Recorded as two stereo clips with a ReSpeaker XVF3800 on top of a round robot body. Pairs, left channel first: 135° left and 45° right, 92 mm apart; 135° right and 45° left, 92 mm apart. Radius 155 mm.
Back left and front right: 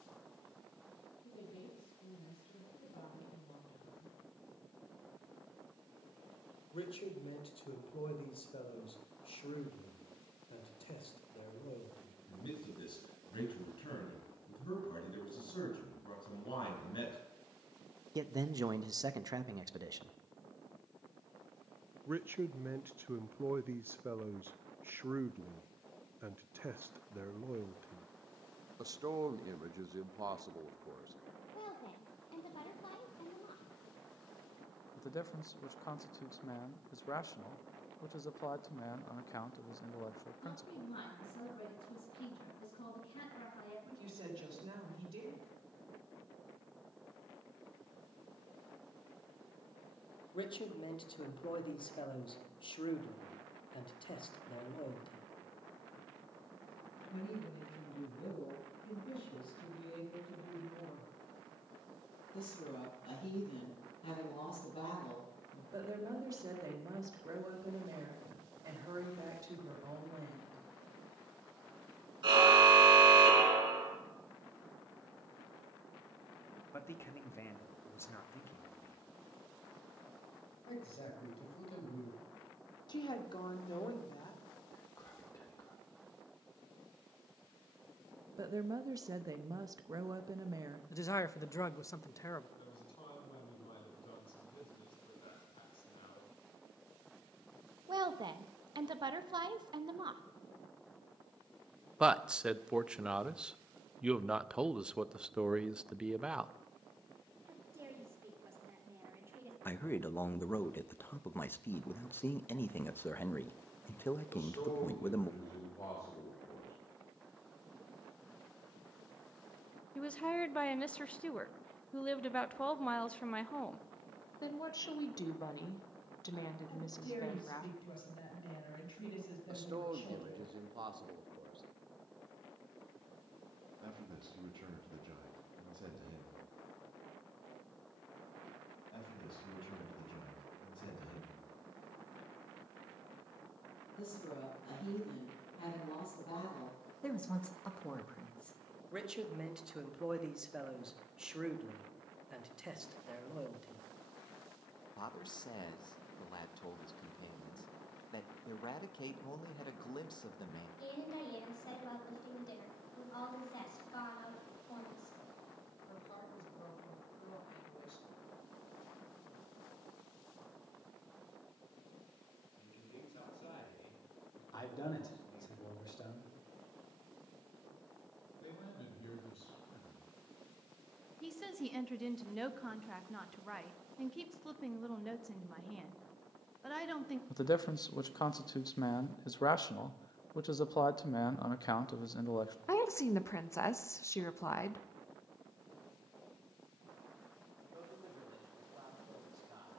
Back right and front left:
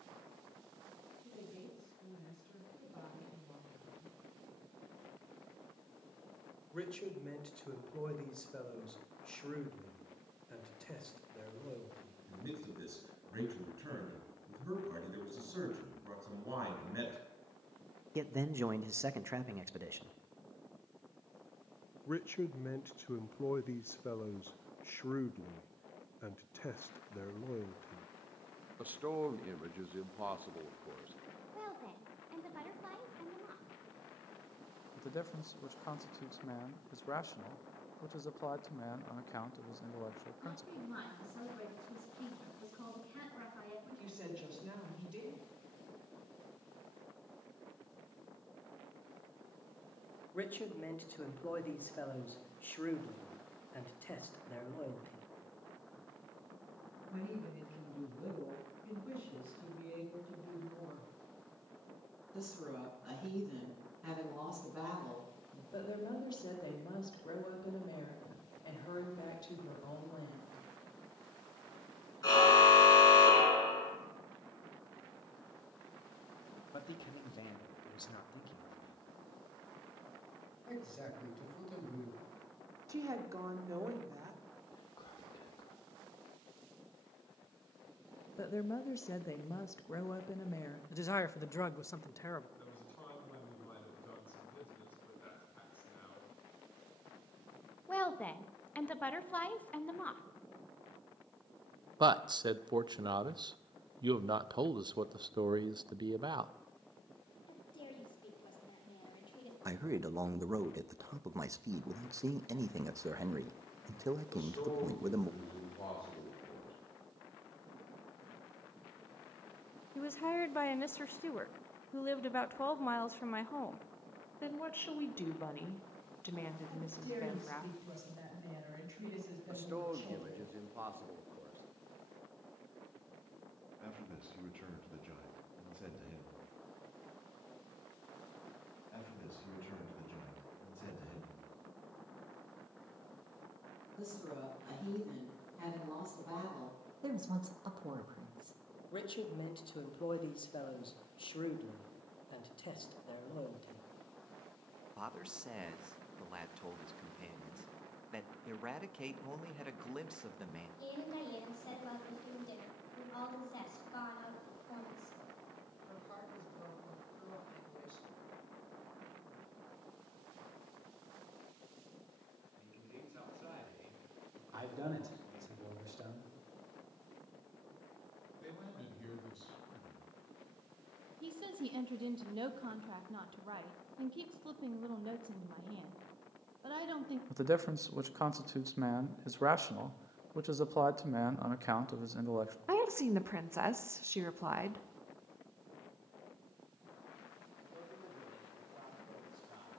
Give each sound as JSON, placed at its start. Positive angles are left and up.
{"t": 1.2, "sound": "a woman speaking", "azimuth_deg": 140, "distance_m": 8.0}
{"t": 6.7, "sound": "a man speaking", "azimuth_deg": 145, "distance_m": 2.5}
{"t": 12.3, "sound": "a man speaking", "azimuth_deg": 105, "distance_m": 5.5}
{"t": 18.1, "sound": "a man speaking", "azimuth_deg": -10, "distance_m": 0.8}
{"t": 22.1, "sound": "a man speaking", "azimuth_deg": -90, "distance_m": 0.5}
{"t": 28.8, "sound": "a man speaking", "azimuth_deg": -20, "distance_m": 0.8}
{"t": 31.5, "sound": "a woman speaking", "azimuth_deg": 120, "distance_m": 1.0}
{"t": 35.0, "sound": "a man speaking", "azimuth_deg": 180, "distance_m": 0.7}
{"t": 40.4, "sound": "a woman speaking", "azimuth_deg": 145, "distance_m": 9.5}
{"t": 43.9, "sound": "a woman speaking", "azimuth_deg": -30, "distance_m": 4.0}
{"t": 50.3, "sound": "a man speaking", "azimuth_deg": 155, "distance_m": 1.6}
{"t": 57.1, "sound": "a man speaking", "azimuth_deg": 120, "distance_m": 8.5}
{"t": 62.3, "sound": "a woman speaking", "azimuth_deg": 130, "distance_m": 8.0}
{"t": 65.7, "sound": "a woman speaking", "azimuth_deg": -95, "distance_m": 4.0}
{"t": 72.2, "sound": "a car horn", "azimuth_deg": -80, "distance_m": 4.0}
{"t": 76.7, "sound": "a man speaking", "azimuth_deg": -165, "distance_m": 1.1}
{"t": 80.7, "sound": "a man speaking", "azimuth_deg": 140, "distance_m": 5.5}
{"t": 82.9, "sound": "a woman speaking", "azimuth_deg": 100, "distance_m": 1.9}
{"t": 84.7, "sound": "whispering", "azimuth_deg": -175, "distance_m": 1.8}
{"t": 88.4, "sound": "a woman speaking", "azimuth_deg": -85, "distance_m": 0.9}
{"t": 90.9, "sound": "a man speaking", "azimuth_deg": 180, "distance_m": 0.7}
{"t": 92.6, "sound": "a man speaking", "azimuth_deg": 155, "distance_m": 9.5}
{"t": 97.9, "sound": "a woman speaking", "azimuth_deg": -65, "distance_m": 1.2}
{"t": 102.0, "sound": "a man speaking", "azimuth_deg": 30, "distance_m": 0.6}
{"t": 107.5, "sound": "a woman speaking", "azimuth_deg": -105, "distance_m": 3.0}
{"t": 109.7, "sound": "a man speaking", "azimuth_deg": 80, "distance_m": 0.9}
{"t": 114.3, "sound": "a man speaking", "azimuth_deg": 180, "distance_m": 3.5}
{"t": 120.0, "sound": "a woman speaking", "azimuth_deg": -165, "distance_m": 0.7}
{"t": 124.4, "sound": "a woman speaking", "azimuth_deg": 165, "distance_m": 1.4}
{"t": 126.7, "sound": "a woman speaking", "azimuth_deg": 100, "distance_m": 5.0}
{"t": 129.5, "sound": "a man speaking", "azimuth_deg": -20, "distance_m": 1.4}
{"t": 133.8, "sound": "a man speaking", "azimuth_deg": -30, "distance_m": 1.8}
{"t": 138.9, "sound": "a man speaking", "azimuth_deg": 155, "distance_m": 5.5}
{"t": 144.0, "sound": "a woman speaking", "azimuth_deg": 125, "distance_m": 8.0}
{"t": 147.0, "sound": "a woman speaking", "azimuth_deg": 60, "distance_m": 1.7}
{"t": 148.9, "sound": "a man speaking", "azimuth_deg": -125, "distance_m": 1.8}
{"t": 155.0, "sound": "a man speaking", "azimuth_deg": 125, "distance_m": 1.1}
{"t": 160.8, "sound": "a woman speaking", "azimuth_deg": 180, "distance_m": 4.0}
{"t": 165.9, "sound": "a woman speaking", "azimuth_deg": 150, "distance_m": 5.0}
{"t": 172.6, "sound": "a man speaking", "azimuth_deg": 115, "distance_m": 7.0}
{"t": 174.5, "sound": "a man speaking", "azimuth_deg": 95, "distance_m": 3.0}
{"t": 178.4, "sound": "a man speaking", "azimuth_deg": 135, "distance_m": 6.0}
{"t": 181.2, "sound": "a woman speaking", "azimuth_deg": 45, "distance_m": 1.2}
{"t": 187.3, "sound": "a man speaking", "azimuth_deg": 95, "distance_m": 0.8}
{"t": 192.7, "sound": "a woman speaking", "azimuth_deg": 95, "distance_m": 1.0}
{"t": 197.6, "sound": "a man speaking", "azimuth_deg": -5, "distance_m": 3.5}